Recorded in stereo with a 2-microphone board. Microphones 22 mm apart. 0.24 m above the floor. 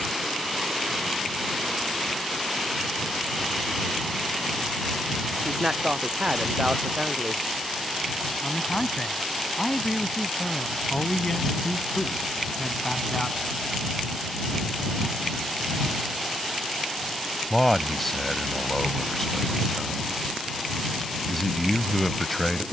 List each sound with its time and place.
5.5 s a man speaking: 40° right (ahead or behind)
8.4 s a man speaking: 35° left (ahead or behind)
10.9 s a man speaking: 20° left (ahead or behind)
17.5 s a man speaking: 10° left (ahead or behind)